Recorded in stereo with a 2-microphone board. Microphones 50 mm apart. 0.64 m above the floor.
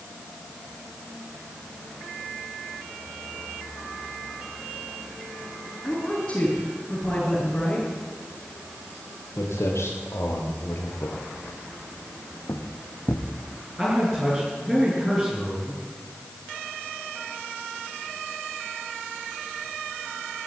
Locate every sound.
5.8 s a woman speaking: 15° left (ahead or behind), 7 m
9.4 s footsteps: 70° left (ahead or behind), 7.5 m; by 13.3 s 65° left (ahead or behind), 2.5 m
13.8 s a man speaking: centre (ahead or behind), 7.5 m